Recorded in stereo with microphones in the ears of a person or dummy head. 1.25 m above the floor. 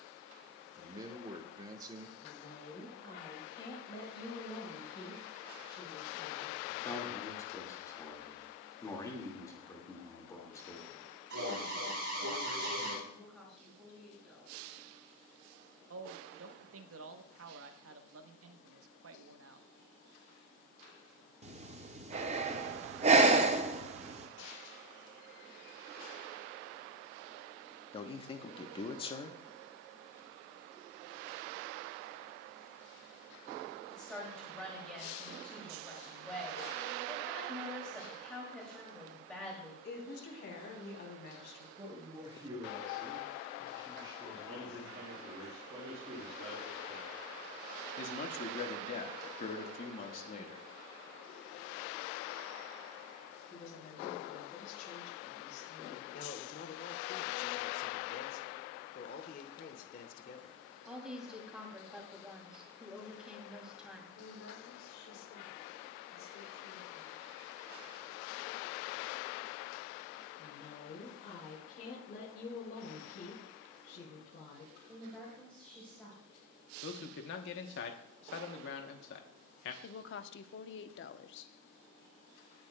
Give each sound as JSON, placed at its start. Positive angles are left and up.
{"t": 0.8, "sound": "a man speaking", "side_deg": -25, "distance_m": 1.2}
{"t": 2.2, "sound": "a woman speaking", "side_deg": 25, "distance_m": 4.5}
{"t": 6.7, "sound": "a man speaking", "side_deg": 15, "distance_m": 2.0}
{"t": 11.3, "sound": "an alarm", "side_deg": -65, "distance_m": 6.5}
{"t": 13.1, "sound": "a woman speaking", "side_deg": 0, "distance_m": 7.0}
{"t": 15.9, "sound": "a man speaking", "side_deg": -75, "distance_m": 0.9}
{"t": 21.4, "sound": "breathing", "side_deg": -35, "distance_m": 0.7}
{"t": 24.4, "sound": "a gunshot", "side_deg": 80, "distance_m": 7.0}
{"t": 27.9, "sound": "a man speaking", "side_deg": 25, "distance_m": 1.0}
{"t": 33.9, "sound": "a woman speaking", "side_deg": 0, "distance_m": 2.5}
{"t": 39.8, "sound": "a woman speaking", "side_deg": 50, "distance_m": 3.0}
{"t": 41.8, "sound": "a man speaking", "side_deg": -25, "distance_m": 5.5}
{"t": 44.3, "sound": "a man speaking", "side_deg": -25, "distance_m": 7.5}
{"t": 48.0, "sound": "a man speaking", "side_deg": 40, "distance_m": 1.5}
{"t": 53.5, "sound": "a woman speaking", "side_deg": 45, "distance_m": 5.0}
{"t": 56.1, "sound": "a man speaking", "side_deg": 45, "distance_m": 1.0}
{"t": 60.9, "sound": "a woman speaking", "side_deg": -5, "distance_m": 2.5}
{"t": 64.1, "sound": "a woman speaking", "side_deg": 85, "distance_m": 3.5}
{"t": 70.4, "sound": "a woman speaking", "side_deg": 50, "distance_m": 4.5}
{"t": 74.9, "sound": "a woman speaking", "side_deg": 5, "distance_m": 4.0}
{"t": 76.8, "sound": "a man speaking", "side_deg": 65, "distance_m": 0.9}
{"t": 79.8, "sound": "a woman speaking", "side_deg": 55, "distance_m": 0.8}